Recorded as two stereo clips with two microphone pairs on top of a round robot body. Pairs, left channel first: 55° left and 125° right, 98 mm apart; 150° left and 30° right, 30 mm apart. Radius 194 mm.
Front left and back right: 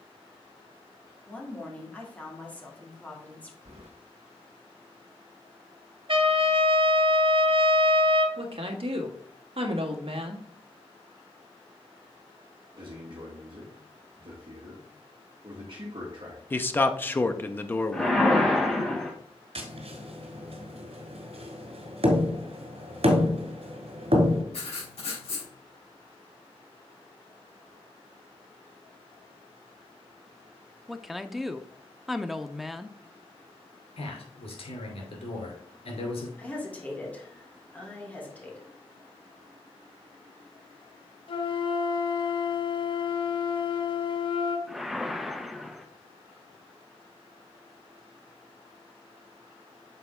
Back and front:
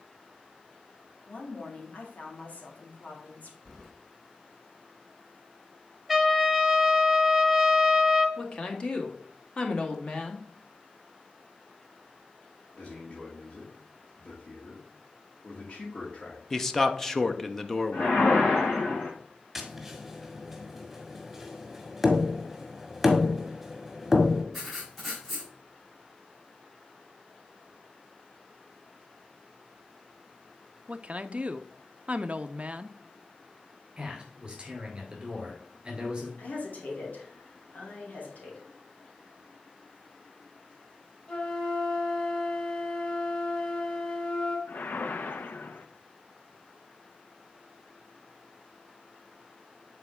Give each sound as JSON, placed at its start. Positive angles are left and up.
{"t": 1.3, "sound": "a woman speaking", "azimuth_deg": 130, "distance_m": 2.0}
{"t": 3.6, "sound": "keys jangling", "azimuth_deg": -125, "distance_m": 1.7}
{"t": 6.1, "sound": "a trumpet", "azimuth_deg": -115, "distance_m": 2.0}
{"t": 8.4, "sound": "a woman speaking", "azimuth_deg": -145, "distance_m": 1.6}
{"t": 12.8, "sound": "a man speaking", "azimuth_deg": -165, "distance_m": 2.0}
{"t": 16.5, "sound": "a man speaking", "azimuth_deg": 90, "distance_m": 1.0}
{"t": 17.9, "sound": "a whoosh", "azimuth_deg": 140, "distance_m": 1.0}
{"t": 19.6, "sound": "tapping", "azimuth_deg": -110, "distance_m": 2.0}
{"t": 24.5, "sound": "writing", "azimuth_deg": 70, "distance_m": 4.0}
{"t": 30.9, "sound": "a woman speaking", "azimuth_deg": -35, "distance_m": 0.6}
{"t": 34.0, "sound": "a man speaking", "azimuth_deg": 35, "distance_m": 3.0}
{"t": 36.4, "sound": "a woman speaking", "azimuth_deg": 125, "distance_m": 3.0}
{"t": 41.3, "sound": "a flute", "azimuth_deg": 90, "distance_m": 1.0}
{"t": 44.7, "sound": "a whoosh", "azimuth_deg": 145, "distance_m": 0.7}